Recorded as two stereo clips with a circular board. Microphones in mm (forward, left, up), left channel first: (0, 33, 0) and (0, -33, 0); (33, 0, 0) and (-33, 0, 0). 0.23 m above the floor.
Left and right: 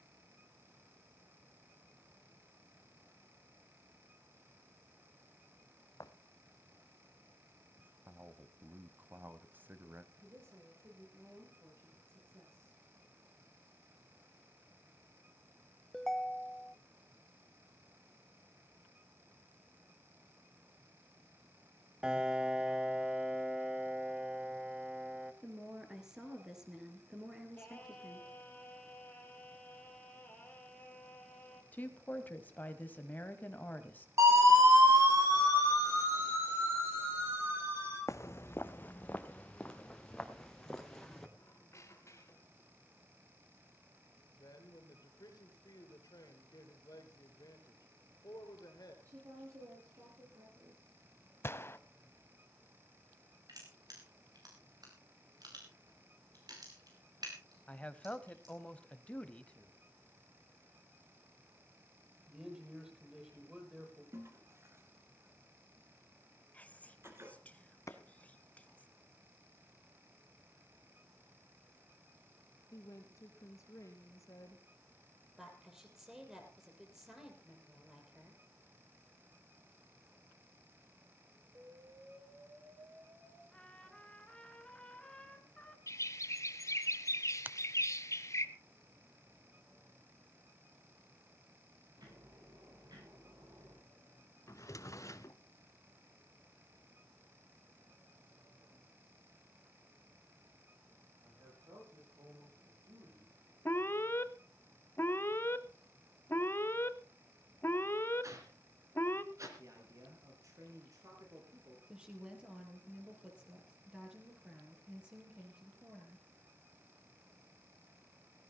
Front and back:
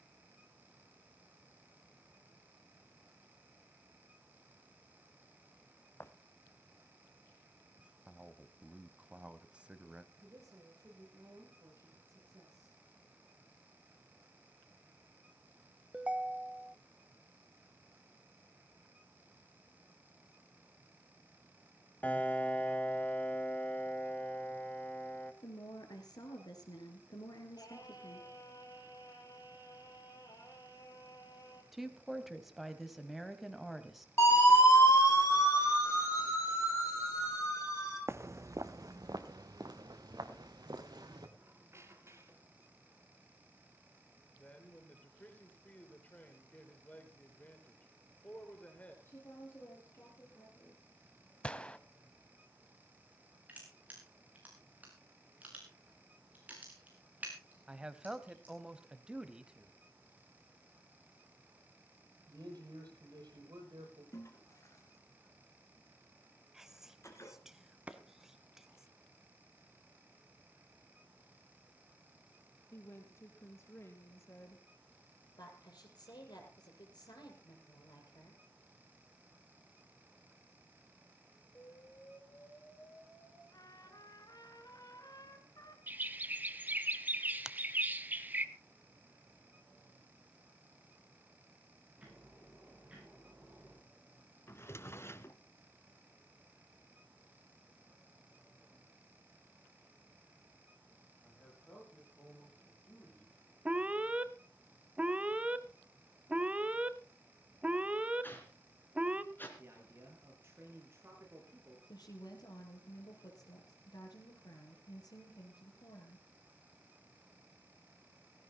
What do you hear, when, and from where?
6.0 s footsteps: 60° left, 1.2 m
7.8 s a man speaking: 120° right, 1.1 m
10.2 s a woman speaking: 135° right, 7 m
15.9 s a ringtone: 160° left, 0.5 m
22.0 s a piano: 30° right, 1.2 m
25.4 s a woman speaking: 10° right, 4.5 m
27.6 s singing: 20° left, 4 m
31.7 s a woman speaking: 100° left, 1.6 m
34.2 s a siren: 50° right, 8 m; by 38.0 s 40° right, 11.5 m
38.1 s footsteps: 130° left, 1.0 m; by 41.3 s 175° left, 3 m
41.4 s a squeak: 130° left, 2 m
44.4 s a man speaking: 70° left, 4.5 m
49.0 s a woman speaking: 55° right, 8.5 m
51.4 s a gunshot: 70° left, 0.8 m
53.5 s crushing: 110° right, 5.5 m
57.7 s a man speaking: 130° left, 1.1 m
62.3 s a man speaking: 170° right, 7.5 m
64.1 s a toilet flushing: 40° right, 2.5 m
66.5 s whispering: 110° left, 1.0 m
67.9 s a clap: 115° left, 1.6 m
72.7 s a woman speaking: 50° left, 5 m
75.4 s a woman speaking: 10° right, 6.5 m
81.5 s an explosion: 55° right, 3 m
83.5 s a trumpet: 15° left, 2 m
85.9 s a bird: 120° left, 1.3 m
87.5 s a finger snap: 110° right, 0.8 m
92.0 s ticking: 105° right, 9 m
94.5 s a drawer: 55° left, 0.9 m
101.2 s a man speaking: 70° right, 9.5 m
103.7 s an alarm: 120° left, 1.0 m
108.2 s a whoosh: 55° right, 3.5 m
109.6 s a man speaking: 125° right, 6 m
111.9 s a woman speaking: 20° right, 6.5 m